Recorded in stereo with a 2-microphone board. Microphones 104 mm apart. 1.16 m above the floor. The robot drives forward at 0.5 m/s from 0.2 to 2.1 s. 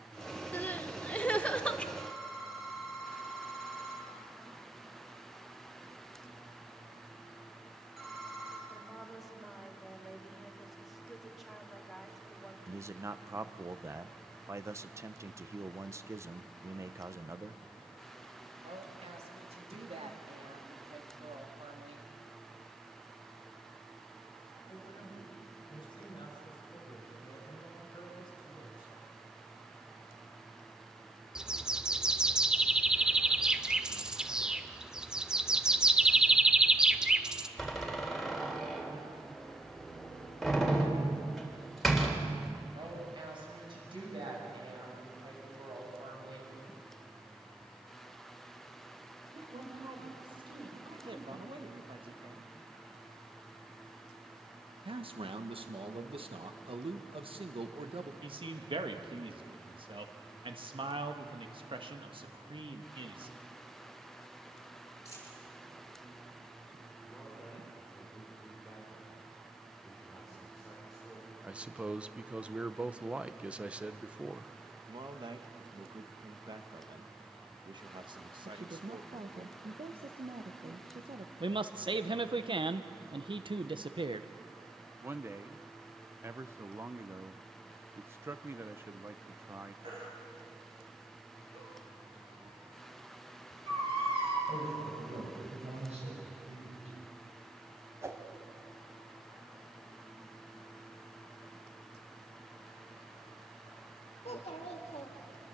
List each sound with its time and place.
0.5 s crying: 20° left (ahead or behind), 0.7 m; by 1.9 s 10° left (ahead or behind), 1.1 m
2.0 s a phone ringing: 5° right (ahead or behind), 4.5 m
8.7 s a woman speaking: centre (ahead or behind), 2.5 m
12.7 s a man speaking: 25° right (ahead or behind), 0.8 m
18.6 s a woman speaking: 70° right (ahead or behind), 2.5 m
24.7 s a man speaking: 45° left (ahead or behind), 7.5 m
31.4 s a bird: 5° right (ahead or behind), 1.0 m
37.6 s a door slam: centre (ahead or behind), 3.5 m
42.7 s a woman speaking: 50° right (ahead or behind), 7 m
49.3 s a woman speaking: 55° right (ahead or behind), 4 m
51.0 s a man speaking: 55° right (ahead or behind), 1.6 m
54.9 s a man speaking: 60° right (ahead or behind), 1.2 m
58.2 s a man speaking: 55° right (ahead or behind), 1.6 m
65.0 s a dropped coin: 30° left (ahead or behind), 8 m
67.0 s a man speaking: 5° left (ahead or behind), 4.5 m
71.4 s a man speaking: 10° right (ahead or behind), 0.8 m
74.9 s a man speaking: 45° right (ahead or behind), 1.5 m
78.5 s a woman speaking: 60° right (ahead or behind), 1.1 m
81.4 s a man speaking: 50° right (ahead or behind), 0.8 m
85.0 s a man speaking: 25° right (ahead or behind), 0.7 m
89.8 s a baby crying: 60° right (ahead or behind), 7 m
94.5 s a man speaking: 85° right, 7.5 m
98.0 s a whoosh: 25° right (ahead or behind), 1.8 m
104.2 s a child speaking: 75° left (ahead or behind), 1.8 m